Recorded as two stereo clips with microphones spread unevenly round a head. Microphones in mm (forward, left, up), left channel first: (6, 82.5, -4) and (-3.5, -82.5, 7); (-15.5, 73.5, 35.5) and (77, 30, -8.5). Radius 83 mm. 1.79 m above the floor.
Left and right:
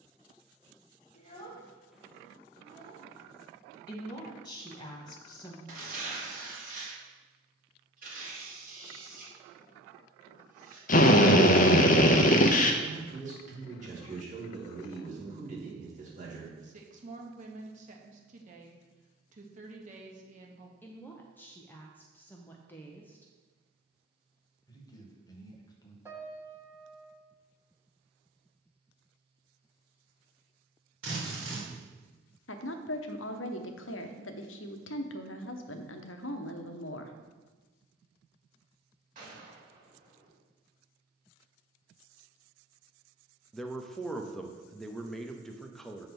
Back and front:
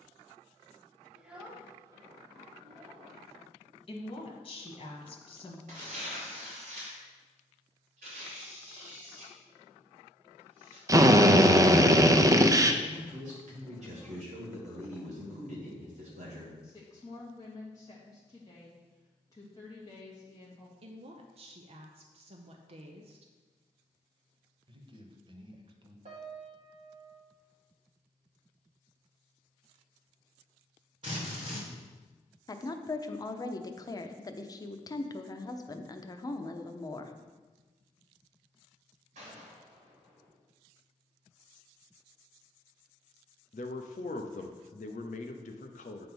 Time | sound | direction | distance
1.1 | a child speaking | 90° left | 1.1 m
3.9 | a woman speaking | 155° left | 1.4 m
5.7 | tearing paper | 60° right | 2 m
10.9 | a drill | 40° left | 0.6 m
12.8 | a man speaking | 45° right | 3 m
16.6 | a woman speaking | 140° right | 1.2 m
20.8 | a woman speaking | 5° left | 0.7 m
24.7 | a man speaking | 15° left | 1.2 m
26.1 | a piano | 40° right | 1.2 m
31.0 | a drill | 90° right | 3 m
32.5 | a woman speaking | 105° left | 0.8 m
39.1 | a gunshot | 50° right | 3 m
43.5 | a man speaking | 175° left | 0.6 m